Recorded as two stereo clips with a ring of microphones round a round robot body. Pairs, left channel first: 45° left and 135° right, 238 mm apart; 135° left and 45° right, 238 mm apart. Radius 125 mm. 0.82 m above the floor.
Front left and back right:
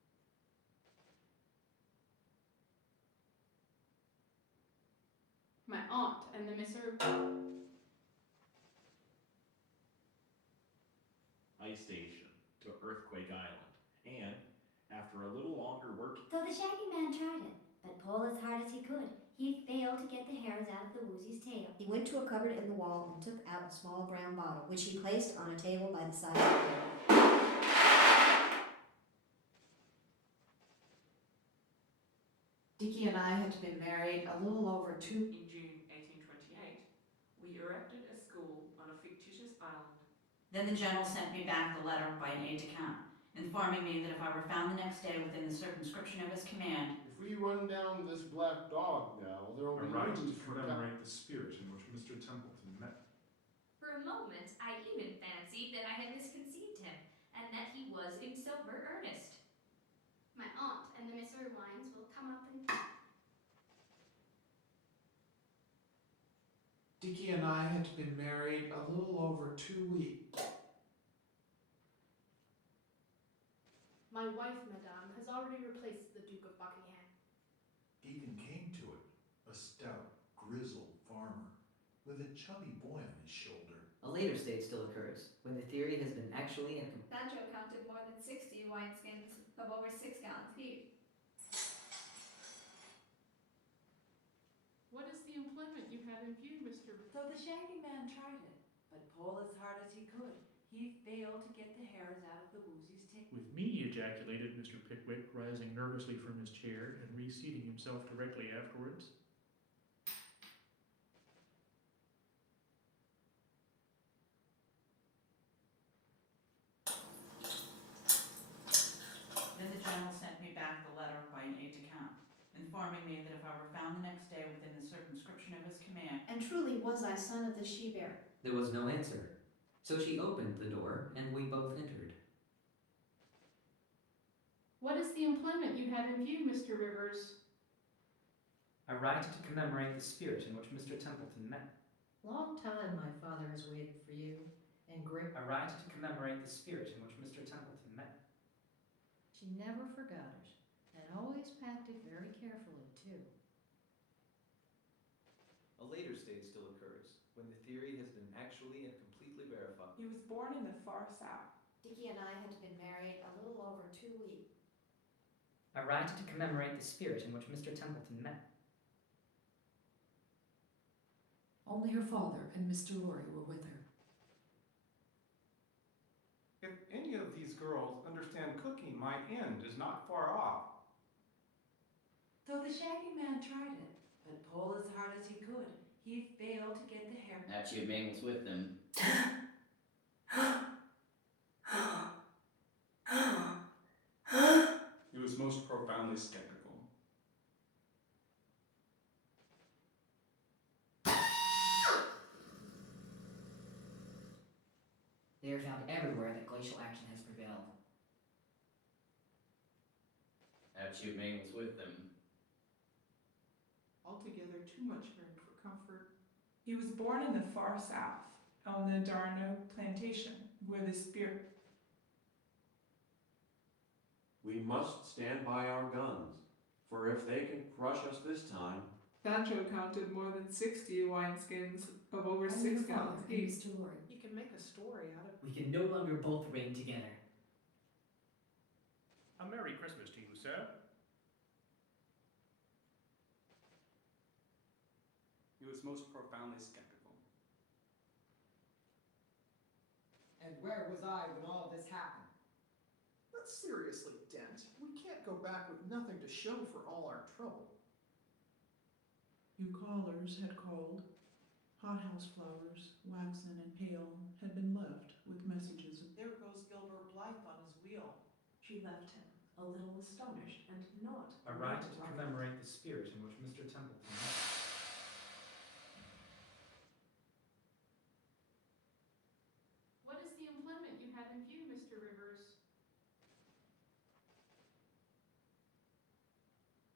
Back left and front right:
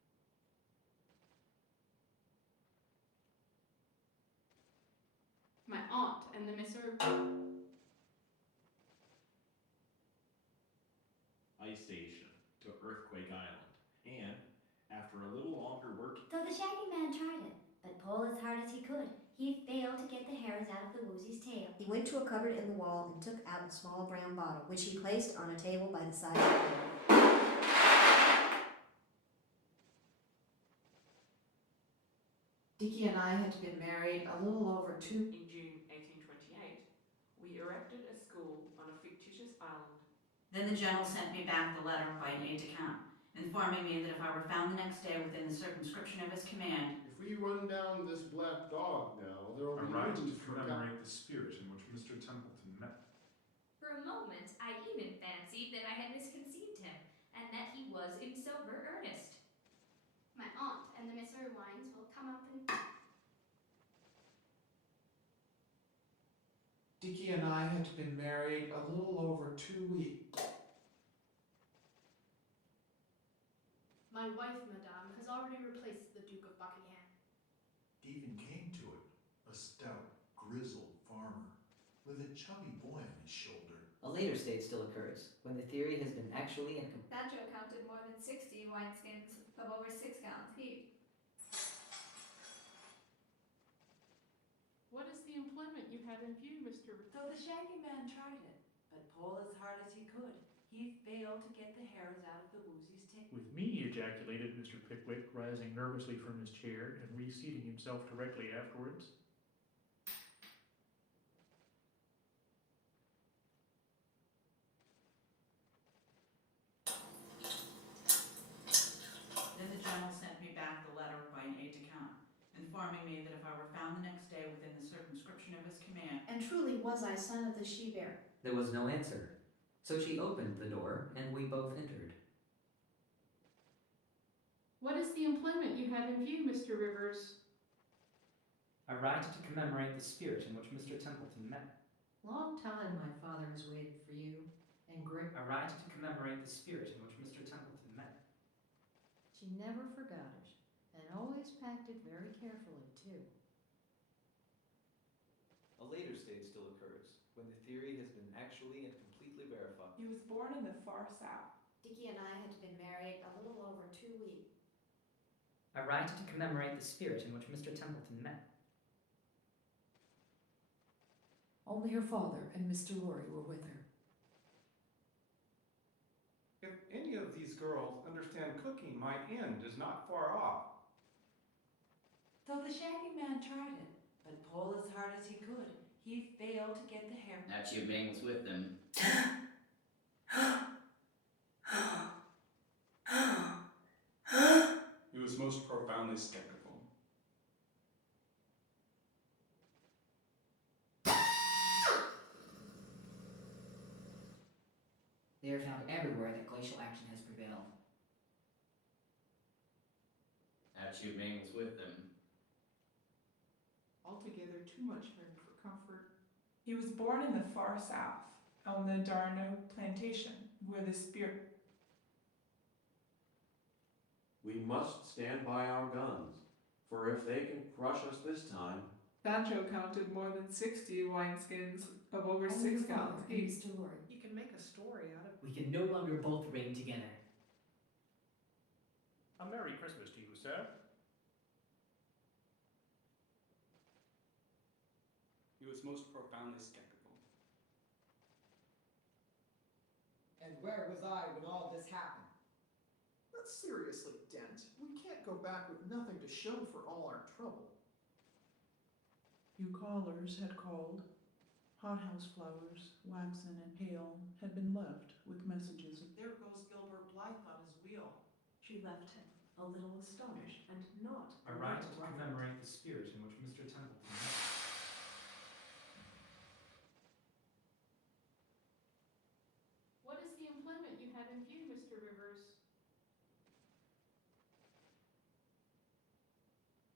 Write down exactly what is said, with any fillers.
My aunt and the Mister Ice Station to Earthquake Island, and after a little longer work... So the Shaggy Man tried it, but pull as hard as he could, he failed to get the hairs out of the Woozy's tail. He went to a cupboard in the wall and took out a small brown bottle, which he placed on a table by the side of the door. Dickie and I had been married a little over two... In June eighteen twenty-eight, we erected a school on a fictitious island. Then the general sent me back the letter by an aide-de-camp, informing me that if I were found the next day within the circumscription of his command... If we run down this black dog now, there will be right to commemorate the spirit in which Mister Templeton met. For a moment, I even fancied that I had misconceived him, and that he was in sober earnest. My aunt and the Mister Wines will come up and... Dickie and I had been married a little over two weeks. My wife, Madame, has already replaced the Duke of Buckingham. Even came to it, a stout, grizzled farmer, with a chubby boy on his shoulder. A later stage still occurs, when the theory has been actually and... Sancho counted more than sixty wineskins of over six gallons each. What is the employment you have in view, Mister So the Shaggy Man tried it, but pull as hard as he could, he failed to get the hairs out of the Woozy's tail. With me, ejaculated Mister Pickwick, rising nervously from his chair and reseating himself directly afterwards. Then the general sent me back the letter by an aide-de-camp, informing me that if I were found the next day within the circumscription of his command... And truly was I son of the she-bear? There was no answer, so she opened the door, and we both entered. What is the employment you have in view, Mister Rivers? I write to commemorate the spirit in which Mister Templeton met. Long time my father has waited for you, and great... I write to commemorate the spirit in which Mister Templeton met. She never forgot it, and always packed it very carefully, too. A later stage still occurs, when the theory has been actually and completely verified. He was born in the far south. Dickie and I had been married a little over two weeks. I write to commemorate the spirit in which Mister Templeton met. Only her father and Mister Rory were with her. If any of these girls understand cooking, my end is not far off. So the Shaggy Man tried it, but pull as hard as he could, he failed to get the hair... That you bangs with them. He was most profoundly skeptical. They are found everywhere that glacial action has prevailed. That you bangs with them. Altogether too much room for comfort. He was born in the far south, on the Darno plantation, where the spirit... We must stand by our guns, for if they can crush us this time... Sancho counted more than sixty wineskins of over Only six gallons each. You can make a story out of it. We can no longer both reign together. A Merry Christmas to you, sir. He was most profoundly skeptical. And where was I when all this happened? But seriously, Dent, we can't go back with nothing to show for all our trouble. You callers had called. Hothouse flowers, waxen and pale, had been left with messages. There goes Gilbert Blythe on his wheel. She left him, a little astonished and not... A right to commemorate the spirit in which Mister Templeton met. What is the employment you have in view, Mister Rivers?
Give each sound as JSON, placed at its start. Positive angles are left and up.
{"t": 5.7, "sound": "a woman speaking", "azimuth_deg": 110, "distance_m": 0.9}
{"t": 7.0, "sound": "a snare drum", "azimuth_deg": 165, "distance_m": 1.6}
{"t": 11.6, "sound": "a man speaking", "azimuth_deg": -155, "distance_m": 1.9}
{"t": 16.3, "sound": "a woman speaking", "azimuth_deg": 50, "distance_m": 0.9}
{"t": 21.8, "sound": "a woman speaking", "azimuth_deg": -160, "distance_m": 0.6}
{"t": 26.3, "sound": "a pop", "azimuth_deg": -105, "distance_m": 0.9}
{"t": 32.8, "sound": "a woman speaking", "azimuth_deg": -100, "distance_m": 0.9}
{"t": 35.3, "sound": "a woman speaking", "azimuth_deg": -145, "distance_m": 1.2}
{"t": 40.5, "sound": "a woman speaking", "azimuth_deg": 130, "distance_m": 1.8}
{"t": 47.0, "sound": "a man speaking", "azimuth_deg": 170, "distance_m": 0.8}
{"t": 49.8, "sound": "a man speaking", "azimuth_deg": 125, "distance_m": 1.6}
{"t": 53.8, "sound": "a woman speaking", "azimuth_deg": -175, "distance_m": 1.1}
{"t": 60.4, "sound": "a woman speaking", "azimuth_deg": -170, "distance_m": 1.9}
{"t": 62.7, "sound": "chopping", "azimuth_deg": -175, "distance_m": 1.1}
{"t": 67.0, "sound": "a woman speaking", "azimuth_deg": -90, "distance_m": 1.0}
{"t": 70.3, "sound": "a pop", "azimuth_deg": 165, "distance_m": 1.6}
{"t": 74.1, "sound": "a woman speaking", "azimuth_deg": 125, "distance_m": 1.3}
{"t": 78.0, "sound": "a man speaking", "azimuth_deg": 135, "distance_m": 1.3}
{"t": 84.0, "sound": "a man speaking", "azimuth_deg": -160, "distance_m": 1.0}
{"t": 87.1, "sound": "a woman speaking", "azimuth_deg": 175, "distance_m": 1.4}
{"t": 91.4, "sound": "keys jangling", "azimuth_deg": -120, "distance_m": 1.4}
{"t": 94.9, "sound": "a woman speaking", "azimuth_deg": -175, "distance_m": 0.7}
{"t": 97.1, "sound": "a woman speaking", "azimuth_deg": 125, "distance_m": 1.4}
{"t": 103.3, "sound": "a man speaking", "azimuth_deg": -145, "distance_m": 0.7}
{"t": 110.1, "sound": "a dropped coin", "azimuth_deg": -125, "distance_m": 0.9}
{"t": 116.9, "sound": "chewing", "azimuth_deg": -65, "distance_m": 1.0}
{"t": 119.5, "sound": "a woman speaking", "azimuth_deg": 125, "distance_m": 1.2}
{"t": 126.3, "sound": "a woman speaking", "azimuth_deg": 30, "distance_m": 0.8}
{"t": 128.4, "sound": "a man speaking", "azimuth_deg": -115, "distance_m": 1.0}
{"t": 134.8, "sound": "a woman speaking", "azimuth_deg": -85, "distance_m": 1.0}
{"t": 138.9, "sound": "a man speaking", "azimuth_deg": 10, "distance_m": 0.9}
{"t": 142.2, "sound": "a woman speaking", "azimuth_deg": -10, "distance_m": 0.7}
{"t": 145.3, "sound": "a man speaking", "azimuth_deg": 135, "distance_m": 1.6}
{"t": 149.3, "sound": "a woman speaking", "azimuth_deg": -115, "distance_m": 0.6}
{"t": 155.8, "sound": "a man speaking", "azimuth_deg": 90, "distance_m": 0.7}
{"t": 160.0, "sound": "a woman speaking", "azimuth_deg": -20, "distance_m": 0.6}
{"t": 161.8, "sound": "a woman speaking", "azimuth_deg": 95, "distance_m": 0.9}
{"t": 165.7, "sound": "a man speaking", "azimuth_deg": 90, "distance_m": 0.7}
{"t": 171.7, "sound": "a woman speaking", "azimuth_deg": -125, "distance_m": 0.7}
{"t": 176.6, "sound": "a man speaking", "azimuth_deg": 0, "distance_m": 0.8}
{"t": 182.5, "sound": "a woman speaking", "azimuth_deg": -170, "distance_m": 1.2}
{"t": 187.5, "sound": "a man speaking", "azimuth_deg": 120, "distance_m": 1.6}
{"t": 188.9, "sound": "a gasp", "azimuth_deg": -165, "distance_m": 2.0}
{"t": 195.1, "sound": "a man speaking", "azimuth_deg": 5, "distance_m": 1.1}
{"t": 201.1, "sound": "a drill", "azimuth_deg": -5, "distance_m": 1.2}
{"t": 205.4, "sound": "a man speaking", "azimuth_deg": -55, "distance_m": 0.9}
{"t": 210.7, "sound": "a man speaking", "azimuth_deg": 145, "distance_m": 1.6}
{"t": 214.0, "sound": "a woman speaking", "azimuth_deg": -100, "distance_m": 0.9}
{"t": 216.7, "sound": "a woman speaking", "azimuth_deg": 180, "distance_m": 1.0}
{"t": 224.4, "sound": "a man speaking", "azimuth_deg": -150, "distance_m": 1.0}
{"t": 229.2, "sound": "a woman speaking", "azimuth_deg": 95, "distance_m": 0.9}
{"t": 232.5, "sound": "a woman speaking", "azimuth_deg": -125, "distance_m": 1.0}
{"t": 234.1, "sound": "a woman speaking", "azimuth_deg": -20, "distance_m": 0.6}
{"t": 235.4, "sound": "a man speaking", "azimuth_deg": -100, "distance_m": 1.3}
{"t": 239.4, "sound": "a man speaking", "azimuth_deg": -155, "distance_m": 0.5}
{"t": 245.6, "sound": "a man speaking", "azimuth_deg": -70, "distance_m": 0.5}
{"t": 250.4, "sound": "a woman speaking", "azimuth_deg": -5, "distance_m": 1.1}
{"t": 253.3, "sound": "a woman speaking", "azimuth_deg": -175, "distance_m": 0.7}
{"t": 259.6, "sound": "a woman speaking", "azimuth_deg": -140, "distance_m": 0.7}
{"t": 266.2, "sound": "a woman speaking", "azimuth_deg": 145, "distance_m": 1.4}
{"t": 268.6, "sound": "a woman speaking", "azimuth_deg": 160, "distance_m": 1.1}
{"t": 271.4, "sound": "a man speaking", "azimuth_deg": 125, "distance_m": 1.5}
{"t": 274.0, "sound": "breathing", "azimuth_deg": -155, "distance_m": 1.0}
{"t": 280.0, "sound": "a woman speaking", "azimuth_deg": -160, "distance_m": 1.6}